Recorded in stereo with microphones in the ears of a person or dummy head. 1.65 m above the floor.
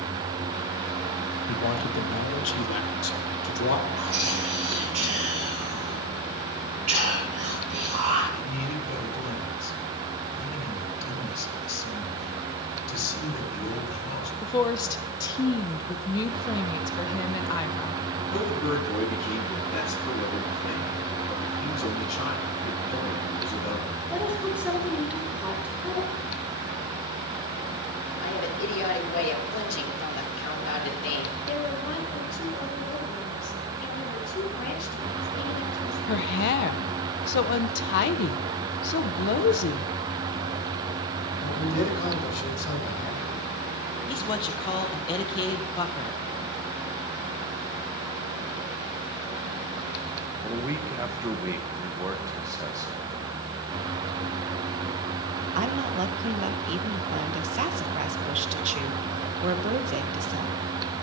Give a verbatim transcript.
He wanted the numbers he left to drop. He needed better plans. Even in the dumbness of the summer, to see that the old house... The forest teemed with new playmates for him and Ira. Though the bird boy became the best beloved thing, he was only a child with no one who was about him. Let us put something in your hot tub. I have an idiotic way of flinching from the confounded name. There were one or two other little rooms, and there were two branch trees leading into the... Her hair, so untidy, so blowsy. He's what you call an educated buffer. Week after week, we worked incessantly. I'm not lucky enough even to find a sassafras bush to chew, or a bird's egg to sell.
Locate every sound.
1.5 s a man speaking: 75° left (ahead or behind), 1.1 m; by 3.9 s 85° left, 2.5 m
4.0 s whispering: 35° right (ahead or behind), 9 m
8.3 s a man speaking: 45° left (ahead or behind), 4 m
14.4 s a woman speaking: 20° left (ahead or behind), 0.8 m
18.3 s a man speaking: 55° left (ahead or behind), 8.5 m
24.1 s a woman speaking: 5° right (ahead or behind), 4 m
28.2 s a woman speaking: 65° left (ahead or behind), 4 m
31.5 s a woman speaking: 50° left (ahead or behind), 9 m
36.1 s a woman speaking: 60° left (ahead or behind), 0.9 m
41.4 s a man speaking: 45° left (ahead or behind), 5.5 m
44.1 s a man speaking: 25° left (ahead or behind), 1.0 m
50.4 s a man speaking: 15° right (ahead or behind), 1.1 m
55.5 s a woman speaking: 40° right (ahead or behind), 1.1 m